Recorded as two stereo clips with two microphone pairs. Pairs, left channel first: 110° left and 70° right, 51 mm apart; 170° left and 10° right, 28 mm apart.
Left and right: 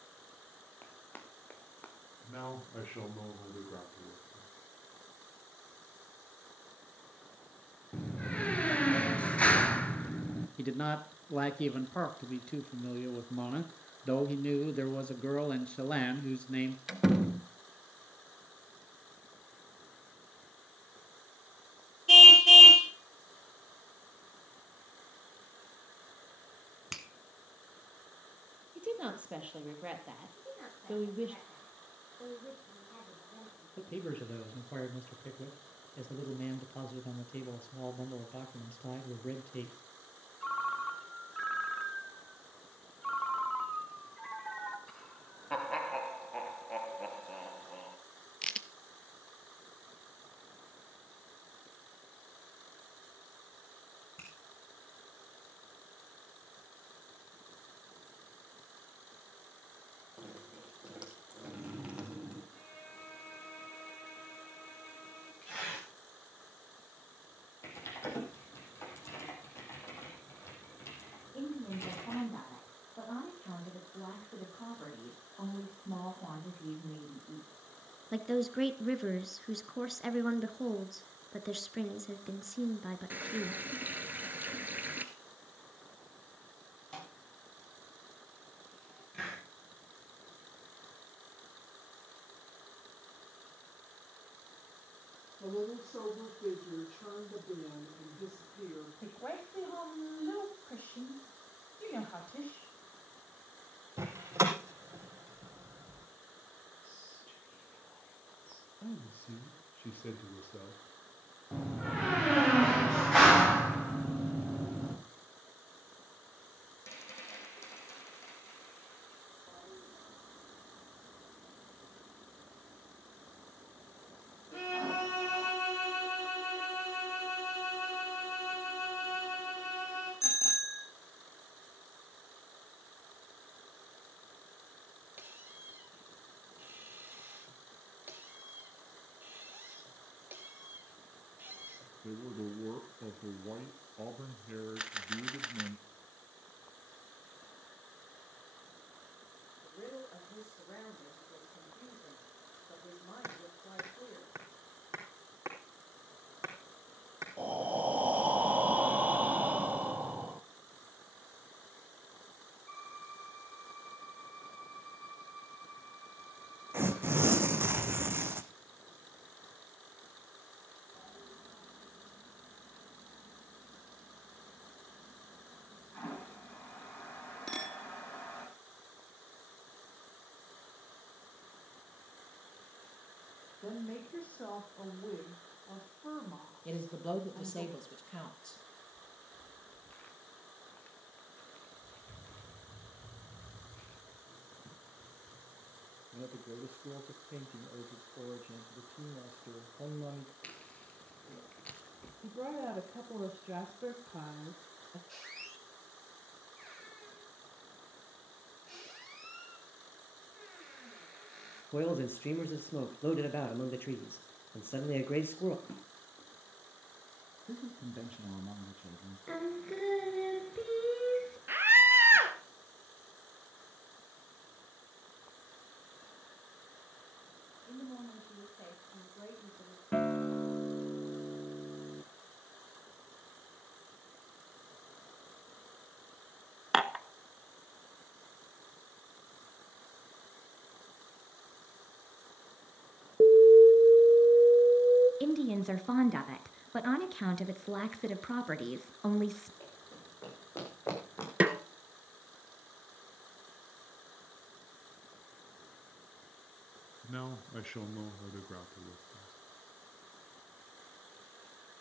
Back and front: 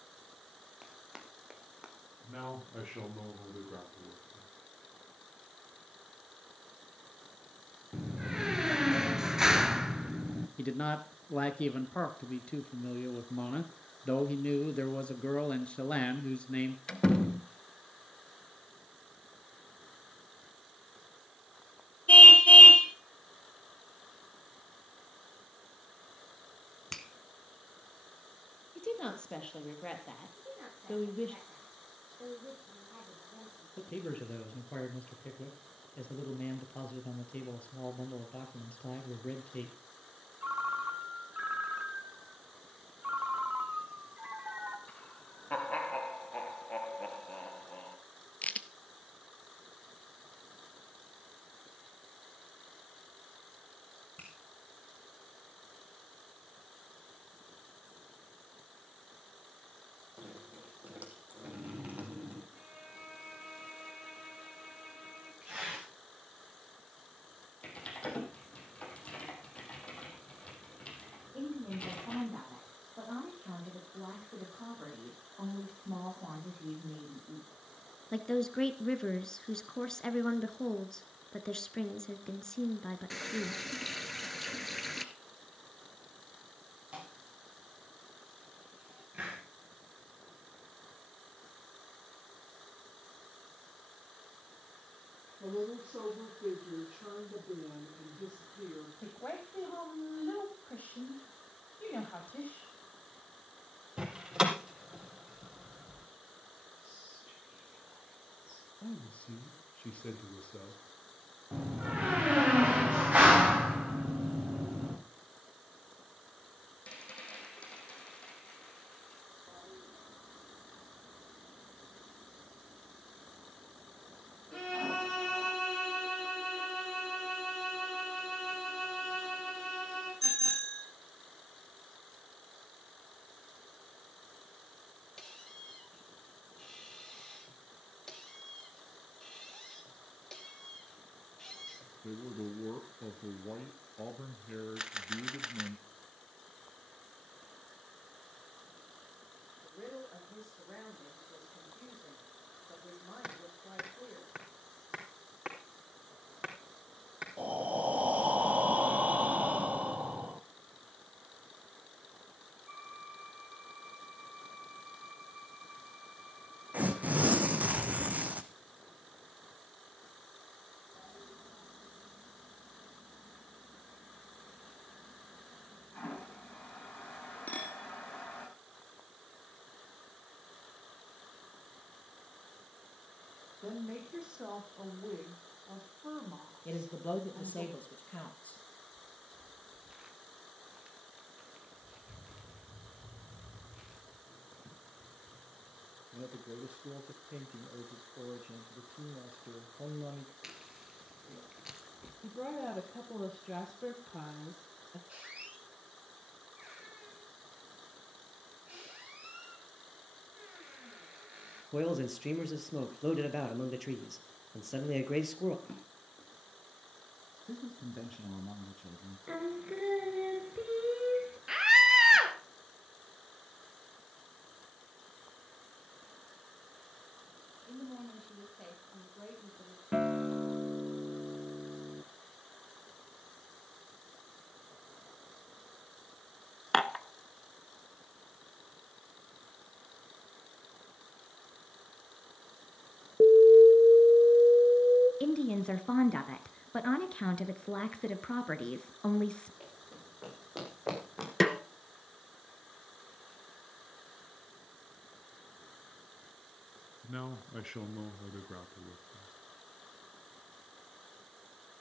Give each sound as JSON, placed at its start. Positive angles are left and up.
{"t": 0.8, "sound": "running footsteps", "azimuth_deg": 60, "distance_m": 4.0}
{"t": 2.2, "sound": "a man speaking", "azimuth_deg": 60, "distance_m": 8.0}
{"t": 7.9, "sound": "a door slam", "azimuth_deg": 55, "distance_m": 1.2}
{"t": 10.6, "sound": "a man speaking", "azimuth_deg": 165, "distance_m": 1.6}
{"t": 16.9, "sound": "a door slam", "azimuth_deg": -150, "distance_m": 1.5}
{"t": 22.1, "sound": "a car horn", "azimuth_deg": -160, "distance_m": 3.0}
{"t": 26.9, "sound": "a finger snap", "azimuth_deg": -145, "distance_m": 1.4}
{"t": 28.8, "sound": "a woman speaking", "azimuth_deg": -135, "distance_m": 2.5}
{"t": 30.4, "sound": "a woman speaking", "azimuth_deg": 25, "distance_m": 8.5}
{"t": 33.8, "sound": "a man speaking", "azimuth_deg": 155, "distance_m": 3.0}
{"t": 40.4, "sound": "a ringtone", "azimuth_deg": 30, "distance_m": 1.2}
{"t": 44.9, "sound": "laughter", "azimuth_deg": -175, "distance_m": 3.0}
{"t": 48.4, "sound": "a crack", "azimuth_deg": 175, "distance_m": 0.9}
{"t": 54.2, "sound": "a finger snap", "azimuth_deg": 140, "distance_m": 7.0}
{"t": 60.2, "sound": "dripping", "azimuth_deg": -5, "distance_m": 3.5}
{"t": 62.5, "sound": "a violin", "azimuth_deg": 50, "distance_m": 5.5}
{"t": 65.4, "sound": "tearing paper", "azimuth_deg": 50, "distance_m": 9.0}
{"t": 67.6, "sound": "typing on a keyboard", "azimuth_deg": 130, "distance_m": 5.0}
{"t": 71.3, "sound": "a woman speaking", "azimuth_deg": 55, "distance_m": 8.5}
{"t": 78.1, "sound": "a woman speaking", "azimuth_deg": -155, "distance_m": 1.2}
{"t": 83.1, "sound": "a running tap", "azimuth_deg": -105, "distance_m": 1.4}
{"t": 86.9, "sound": "a thud", "azimuth_deg": 40, "distance_m": 8.5}
{"t": 89.1, "sound": "a hiss", "azimuth_deg": 35, "distance_m": 9.0}
{"t": 95.4, "sound": "a woman speaking", "azimuth_deg": 25, "distance_m": 8.5}
{"t": 99.0, "sound": "a woman speaking", "azimuth_deg": 165, "distance_m": 5.5}
{"t": 104.0, "sound": "a door slam", "azimuth_deg": -70, "distance_m": 3.5}
{"t": 106.8, "sound": "whispering", "azimuth_deg": 45, "distance_m": 8.5}
{"t": 108.8, "sound": "a man speaking", "azimuth_deg": 150, "distance_m": 3.0}
{"t": 111.5, "sound": "a door slam", "azimuth_deg": 30, "distance_m": 7.0}
{"t": 116.9, "sound": "a rattle", "azimuth_deg": 130, "distance_m": 5.0}
{"t": 119.5, "sound": "a toilet flushing", "azimuth_deg": -15, "distance_m": 4.5}
{"t": 124.5, "sound": "a violin", "azimuth_deg": 100, "distance_m": 8.0}
{"t": 130.2, "sound": "a bicycle bell", "azimuth_deg": 90, "distance_m": 4.5}
{"t": 135.2, "sound": "a squeak", "azimuth_deg": -120, "distance_m": 2.5}
{"t": 142.0, "sound": "a man speaking", "azimuth_deg": -120, "distance_m": 1.7}
{"t": 144.8, "sound": "a camera shutter", "azimuth_deg": -30, "distance_m": 0.7}
{"t": 149.6, "sound": "a woman speaking", "azimuth_deg": 85, "distance_m": 8.0}
{"t": 153.2, "sound": "hammering", "azimuth_deg": -60, "distance_m": 4.0}
{"t": 157.4, "sound": "breathing", "azimuth_deg": -15, "distance_m": 1.3}
{"t": 162.7, "sound": "a violin", "azimuth_deg": 35, "distance_m": 8.0}
{"t": 166.7, "sound": "tearing paper", "azimuth_deg": -30, "distance_m": 1.2}
{"t": 170.9, "sound": "a toilet flushing", "azimuth_deg": 160, "distance_m": 7.0}
{"t": 177.5, "sound": "a clink", "azimuth_deg": -175, "distance_m": 3.0}
{"t": 183.6, "sound": "a woman speaking", "azimuth_deg": 50, "distance_m": 4.0}
{"t": 186.7, "sound": "a woman speaking", "azimuth_deg": 175, "distance_m": 3.0}
{"t": 189.0, "sound": "footsteps", "azimuth_deg": 50, "distance_m": 1.9}
{"t": 194.3, "sound": "writing", "azimuth_deg": 95, "distance_m": 7.5}
{"t": 196.1, "sound": "a man speaking", "azimuth_deg": -25, "distance_m": 1.9}
{"t": 200.4, "sound": "chewing", "azimuth_deg": 60, "distance_m": 1.8}
{"t": 202.2, "sound": "a woman speaking", "azimuth_deg": -105, "distance_m": 2.5}
{"t": 205.1, "sound": "a squeak", "azimuth_deg": 25, "distance_m": 9.5}
{"t": 211.7, "sound": "a man speaking", "azimuth_deg": 80, "distance_m": 2.5}
{"t": 215.7, "sound": "a drawer", "azimuth_deg": 115, "distance_m": 5.0}
{"t": 217.5, "sound": "a man speaking", "azimuth_deg": -120, "distance_m": 1.5}
{"t": 219.3, "sound": "singing", "azimuth_deg": 30, "distance_m": 0.8}
{"t": 221.5, "sound": "a scream", "azimuth_deg": -75, "distance_m": 1.9}
{"t": 227.7, "sound": "a woman speaking", "azimuth_deg": 80, "distance_m": 4.5}
{"t": 229.9, "sound": "a guitar", "azimuth_deg": 60, "distance_m": 0.7}
{"t": 236.7, "sound": "dishes clattering", "azimuth_deg": -145, "distance_m": 0.8}
{"t": 243.2, "sound": "an alarm", "azimuth_deg": -55, "distance_m": 1.2}
{"t": 245.2, "sound": "a woman speaking", "azimuth_deg": -165, "distance_m": 1.3}
{"t": 249.6, "sound": "running footsteps", "azimuth_deg": 70, "distance_m": 7.0}
{"t": 251.4, "sound": "a snare drum", "azimuth_deg": -110, "distance_m": 1.2}
{"t": 257.0, "sound": "a man speaking", "azimuth_deg": 45, "distance_m": 1.1}